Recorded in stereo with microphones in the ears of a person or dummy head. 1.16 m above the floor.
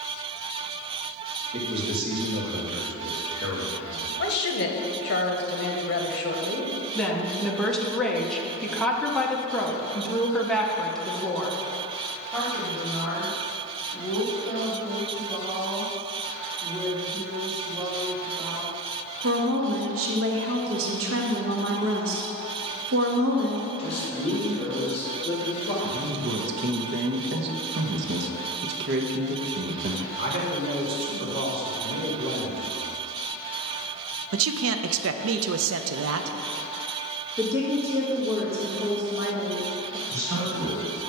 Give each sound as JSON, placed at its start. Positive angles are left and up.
{"t": 1.5, "sound": "a man speaking", "side_deg": -25, "distance_m": 1.8}
{"t": 4.2, "sound": "a woman speaking", "side_deg": 55, "distance_m": 1.0}
{"t": 7.0, "sound": "a woman speaking", "side_deg": 5, "distance_m": 0.8}
{"t": 12.3, "sound": "a woman speaking", "side_deg": 0, "distance_m": 2.5}
{"t": 19.2, "sound": "a woman speaking", "side_deg": -70, "distance_m": 1.0}
{"t": 23.8, "sound": "a man speaking", "side_deg": 35, "distance_m": 2.0}
{"t": 25.8, "sound": "a man speaking", "side_deg": -60, "distance_m": 1.0}
{"t": 30.2, "sound": "a man speaking", "side_deg": -30, "distance_m": 2.0}
{"t": 34.3, "sound": "a man speaking", "side_deg": -75, "distance_m": 0.5}
{"t": 37.4, "sound": "a woman speaking", "side_deg": -15, "distance_m": 1.3}
{"t": 40.1, "sound": "a man speaking", "side_deg": -15, "distance_m": 2.5}